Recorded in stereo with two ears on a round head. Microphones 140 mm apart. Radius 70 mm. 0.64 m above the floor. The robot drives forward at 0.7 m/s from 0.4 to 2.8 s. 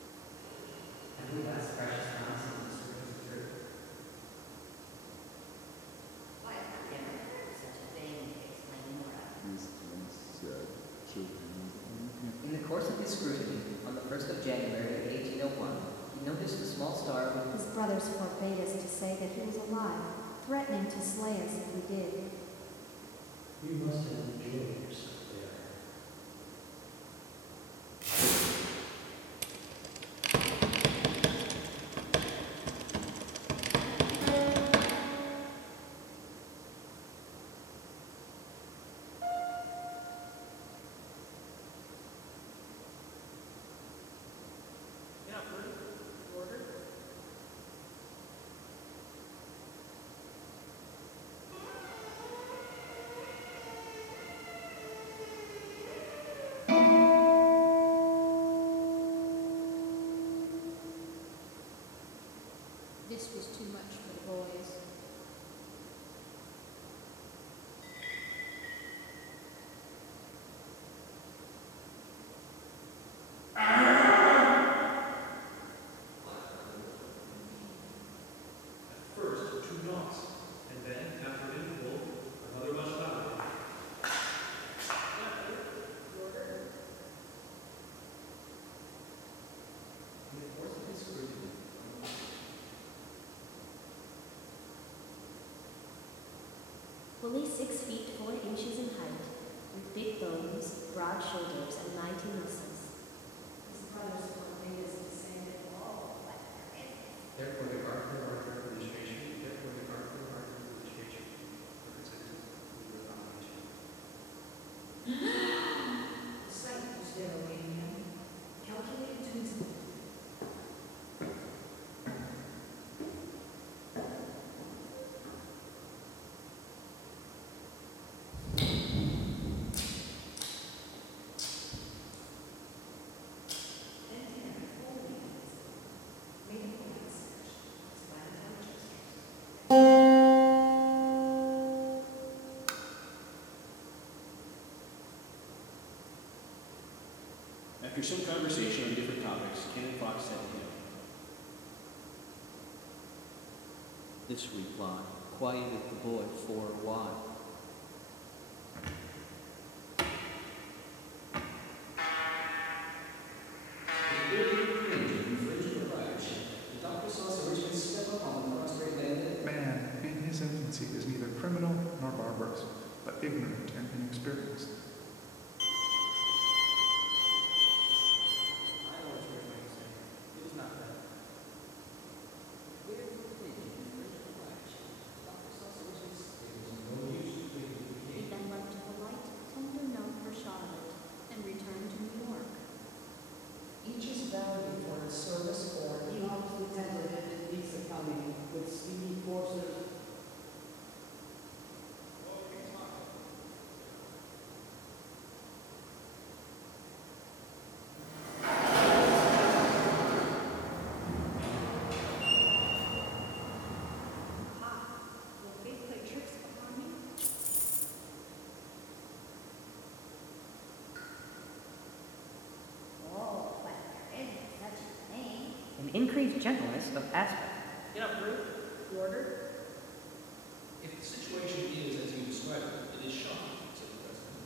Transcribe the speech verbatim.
I believe that's the precious promise of the stories of truth. Why, I've never heard of such a thing. Explain more of it. In the course of his scrutiny, on the first of January of eighteen oh one, he noticed a small star with... His brothers forbade us to say that he was alive, threatening to slay us if we did. You must have enjoyed yourself there. This was too much for the boys. At first, two knocks, and then, after an interval, another much louder. In the course of his scrutiny, fully six feet four inches in height, with big bones, broad shoulders, and mighty muscles. His brothers forbade us to say that all. Therefore, the Arthur Arthur administration, therefore the Arthur Arthur administration represented the abomination. The sight was there awaiting him, calculated to his life. After some conversation on different topics, Canon Fox said to him, This reply quieted the boy for a while. Man, in his infancy, is neither criminal nor barbarous, but ignorant and inexperienced. Increased gentleness of aspect. Get up, Ruth. You order? If the situation is as you describe it, it is shocking, said the president.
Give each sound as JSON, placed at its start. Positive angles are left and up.
{"t": 1.2, "sound": "a man speaking", "side_deg": 60, "distance_m": 4.0}
{"t": 6.4, "sound": "a woman speaking", "side_deg": -50, "distance_m": 2.0}
{"t": 9.4, "sound": "a man speaking", "side_deg": 20, "distance_m": 0.5}
{"t": 12.4, "sound": "a man speaking", "side_deg": 20, "distance_m": 1.2}
{"t": 17.5, "sound": "a woman speaking", "side_deg": 25, "distance_m": 0.7}
{"t": 23.6, "sound": "a man speaking", "side_deg": -50, "distance_m": 1.7}
{"t": 28.0, "sound": "tearing paper", "side_deg": -60, "distance_m": 3.0}
{"t": 29.4, "sound": "a rattle", "side_deg": -50, "distance_m": 0.5}
{"t": 34.2, "sound": "a guitar", "side_deg": -65, "distance_m": 1.8}
{"t": 39.2, "sound": "a piano", "side_deg": -60, "distance_m": 2.5}
{"t": 45.3, "sound": "a woman speaking", "side_deg": 20, "distance_m": 1.1}
{"t": 51.5, "sound": "a squeak", "side_deg": -5, "distance_m": 1.9}
{"t": 56.7, "sound": "a guitar", "side_deg": -70, "distance_m": 3.0}
{"t": 63.0, "sound": "a woman speaking", "side_deg": 25, "distance_m": 0.7}
{"t": 67.8, "sound": "a clink", "side_deg": 65, "distance_m": 1.5}
{"t": 73.5, "sound": "a shout", "side_deg": 30, "distance_m": 3.0}
{"t": 76.2, "sound": "a man speaking", "side_deg": -35, "distance_m": 3.5}
{"t": 78.9, "sound": "a man speaking", "side_deg": 65, "distance_m": 3.0}
{"t": 83.4, "sound": "footsteps", "side_deg": 25, "distance_m": 2.0}
{"t": 85.2, "sound": "a woman speaking", "side_deg": -30, "distance_m": 2.0}
{"t": 90.3, "sound": "a man speaking", "side_deg": 55, "distance_m": 3.0}
{"t": 92.0, "sound": "a snare drum", "side_deg": 40, "distance_m": 1.4}
{"t": 97.2, "sound": "a woman speaking", "side_deg": 25, "distance_m": 0.8}
{"t": 103.7, "sound": "a woman speaking", "side_deg": 45, "distance_m": 4.0}
{"t": 105.6, "sound": "a woman speaking", "side_deg": 0, "distance_m": 2.5}
{"t": 107.4, "sound": "a man speaking", "side_deg": 40, "distance_m": 2.5}
{"t": 109.4, "sound": "a man speaking", "side_deg": -40, "distance_m": 1.4}
{"t": 115.0, "sound": "a gasp", "side_deg": 35, "distance_m": 1.1}
{"t": 116.4, "sound": "a woman speaking", "side_deg": 60, "distance_m": 2.5}
{"t": 119.6, "sound": "footsteps", "side_deg": 35, "distance_m": 1.2}
{"t": 124.9, "sound": "a flute", "side_deg": 65, "distance_m": 2.0}
{"t": 128.3, "sound": "chewing", "side_deg": 25, "distance_m": 1.5}
{"t": 134.1, "sound": "a woman speaking", "side_deg": 40, "distance_m": 1.9}
{"t": 139.7, "sound": "a guitar", "side_deg": -25, "distance_m": 1.1}
{"t": 142.7, "sound": "tapping", "side_deg": -65, "distance_m": 0.5}
{"t": 147.8, "sound": "a man speaking", "side_deg": 25, "distance_m": 1.1}
{"t": 154.3, "sound": "a man speaking", "side_deg": 30, "distance_m": 0.6}
{"t": 158.8, "sound": "a cupboard door", "side_deg": -25, "distance_m": 0.6}
{"t": 162.0, "sound": "a buzzer", "side_deg": 65, "distance_m": 0.9}
{"t": 164.1, "sound": "a man speaking", "side_deg": -25, "distance_m": 2.5}
{"t": 169.4, "sound": "a man speaking", "side_deg": 0, "distance_m": 1.0}
{"t": 175.6, "sound": "a violin", "side_deg": 75, "distance_m": 0.7}
{"t": 178.8, "sound": "a man speaking", "side_deg": -30, "distance_m": 1.6}
{"t": 182.7, "sound": "a man speaking", "side_deg": -5, "distance_m": 1.2}
{"t": 186.4, "sound": "a man speaking", "side_deg": 55, "distance_m": 2.5}
{"t": 188.2, "sound": "a woman speaking", "side_deg": 0, "distance_m": 1.0}
{"t": 193.8, "sound": "a woman speaking", "side_deg": -35, "distance_m": 2.5}
{"t": 196.1, "sound": "a man speaking", "side_deg": -5, "distance_m": 1.5}
{"t": 202.2, "sound": "a man speaking", "side_deg": 60, "distance_m": 1.7}
{"t": 207.9, "sound": "a sliding door", "side_deg": -55, "distance_m": 2.5}
{"t": 210.5, "sound": "a door slam", "side_deg": 5, "distance_m": 2.5}
{"t": 214.4, "sound": "a woman speaking", "side_deg": -35, "distance_m": 1.3}
{"t": 217.2, "sound": "keys jangling", "side_deg": 5, "distance_m": 0.5}
{"t": 220.9, "sound": "a pop", "side_deg": -60, "distance_m": 2.5}
{"t": 223.0, "sound": "a woman speaking", "side_deg": 10, "distance_m": 0.8}
{"t": 225.8, "sound": "a man speaking", "side_deg": -15, "distance_m": 0.7}
{"t": 227.9, "sound": "a woman speaking", "side_deg": 0, "distance_m": 1.5}
{"t": 230.8, "sound": "a man speaking", "side_deg": -60, "distance_m": 2.5}